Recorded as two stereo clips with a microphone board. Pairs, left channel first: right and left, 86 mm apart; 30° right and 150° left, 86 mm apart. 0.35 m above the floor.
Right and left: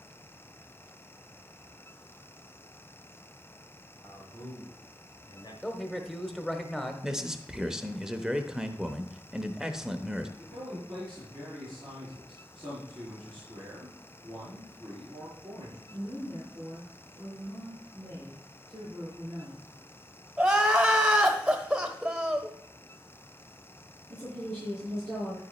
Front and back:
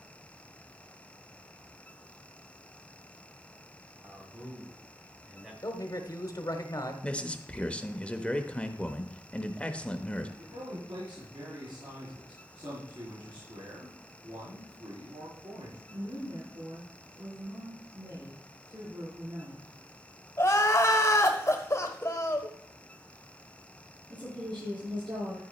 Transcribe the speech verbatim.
So he refused to recognize. Missus Pearson is a very kind woman and an excellent nurse. The following plates of various sizes, some two inches square, one, three, or four inches. We therefore was not made to work enough. Oh! It's a pity she isn't his dog.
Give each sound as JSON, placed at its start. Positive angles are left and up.
{"t": 4.0, "sound": "a man speaking", "azimuth_deg": -155, "distance_m": 2.5}
{"t": 5.6, "sound": "a man speaking", "azimuth_deg": -5, "distance_m": 1.3}
{"t": 7.0, "sound": "a man speaking", "azimuth_deg": 15, "distance_m": 0.8}
{"t": 10.4, "sound": "a man speaking", "azimuth_deg": 150, "distance_m": 4.5}
{"t": 15.9, "sound": "a woman speaking", "azimuth_deg": 145, "distance_m": 5.5}
{"t": 20.4, "sound": "crying", "azimuth_deg": 10, "distance_m": 1.2}
{"t": 24.1, "sound": "a woman speaking", "azimuth_deg": 135, "distance_m": 6.5}